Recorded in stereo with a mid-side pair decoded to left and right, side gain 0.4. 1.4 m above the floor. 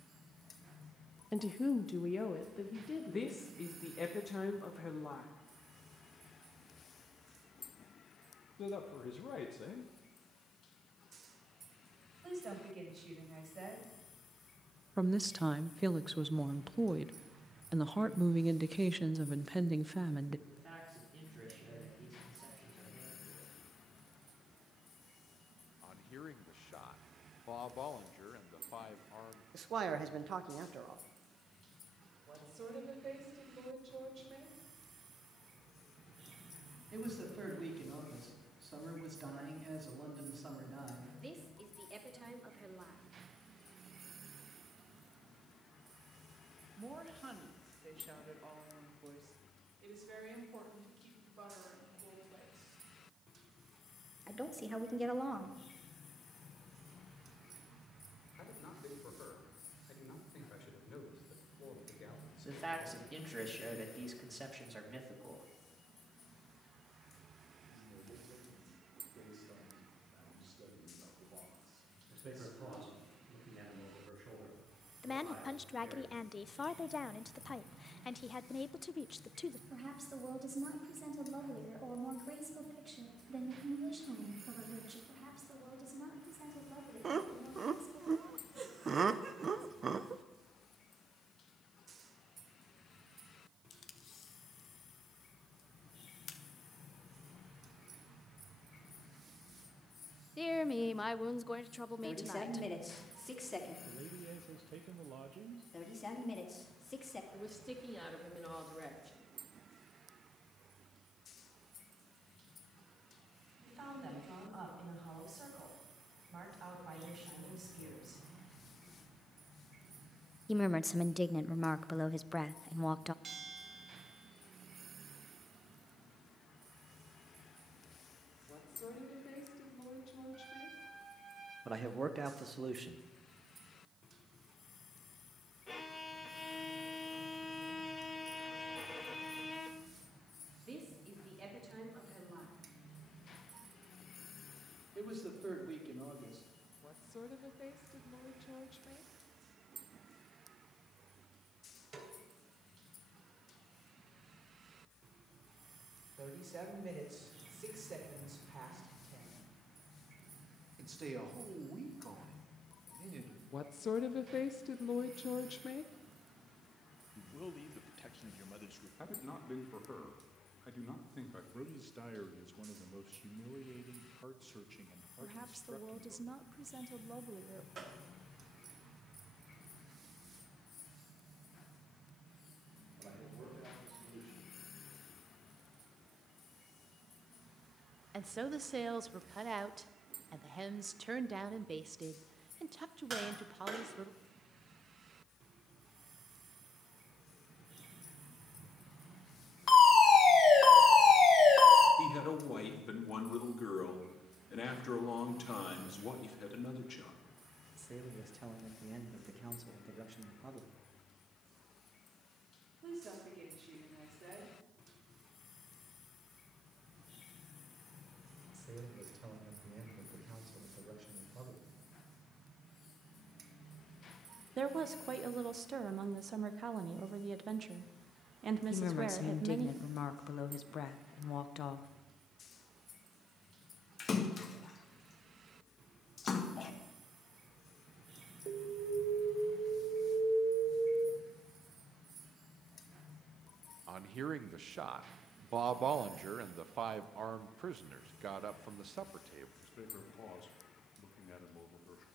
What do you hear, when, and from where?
1.3 s a woman speaking: 10° left, 0.5 m; by 4.1 s 50° left, 1.9 m
3.1 s a woman speaking: 40° left, 1.2 m
8.6 s a man speaking: 60° left, 1.1 m
12.2 s a woman speaking: 50° right, 5.5 m
15.0 s a woman speaking: 15° right, 0.6 m
20.5 s a man speaking: 40° right, 3.5 m
25.8 s a man speaking: 65° left, 0.6 m
29.5 s a man speaking: 65° right, 1.0 m
32.2 s a woman speaking: 60° right, 5.5 m
36.9 s a man speaking: 40° right, 4 m
41.2 s a woman speaking: 25° right, 2.5 m
46.8 s a woman speaking: 35° right, 1.8 m
49.8 s a woman speaking: 70° right, 4.5 m
54.3 s a woman speaking: 5° right, 1.8 m
58.4 s a man speaking: 65° left, 4 m
62.5 s a man speaking: 25° right, 2.5 m
67.7 s a man speaking: 65° right, 6 m
72.1 s a man speaking: 50° right, 6 m
75.0 s a woman speaking: 35° left, 0.5 m
79.7 s a woman speaking: 40° right, 3 m
85.1 s a woman speaking: 50° right, 4 m
87.0 s laughter: 50° right, 0.8 m
93.7 s tape being pulled: 60° left, 1.0 m
100.4 s a woman speaking: 15° left, 0.6 m
102.0 s a woman speaking: 25° left, 2.5 m
103.8 s a man speaking: 65° right, 0.7 m
105.7 s a woman speaking: 30° left, 2.5 m
107.3 s a woman speaking: 10° right, 2.5 m
113.6 s a woman speaking: 55° right, 6.5 m
120.5 s a woman speaking: 10° left, 0.5 m
123.2 s a bell: 50° right, 1.1 m
128.4 s a woman speaking: 65° left, 3.5 m
130.3 s a trumpet: 45° right, 5 m
131.7 s a man speaking: 40° right, 1.2 m
135.7 s a violin: 25° left, 1.4 m
140.6 s a woman speaking: 40° right, 3 m
144.9 s a man speaking: 40° right, 3.5 m
146.8 s a woman speaking: 35° left, 1.4 m
151.9 s a snare drum: 55° right, 3 m
156.2 s a woman speaking: 55° right, 5.5 m
160.8 s a man speaking: 45° right, 2.5 m
163.5 s a woman speaking: 55° left, 0.6 m
167.2 s a man speaking: 25° left, 1.3 m
169.0 s a man speaking: 10° left, 2 m
171.5 s a man speaking: 15° right, 1.6 m
175.2 s a woman speaking: 30° right, 0.8 m
177.8 s a gunshot: 60° right, 2 m
183.0 s a man speaking: 70° right, 5.5 m
188.1 s a woman speaking: 40° right, 0.7 m
193.1 s tapping: 60° right, 4 m
199.7 s a fire alarm: 70° left, 2.5 m
202.0 s a man speaking: 55° left, 2 m
207.8 s a man speaking: 30° right, 1.6 m
212.8 s a woman speaking: 65° right, 3 m
218.5 s a man speaking: 45° right, 4 m
224.6 s a woman speaking: 55° right, 1.0 m
228.7 s a woman speaking: 70° left, 0.8 m
234.0 s a splash: 50° left, 1.4 m
238.5 s an alarm: 70° right, 1.7 m
243.9 s a man speaking: 60° right, 0.6 m
249.6 s a man speaking: 65° left, 1.5 m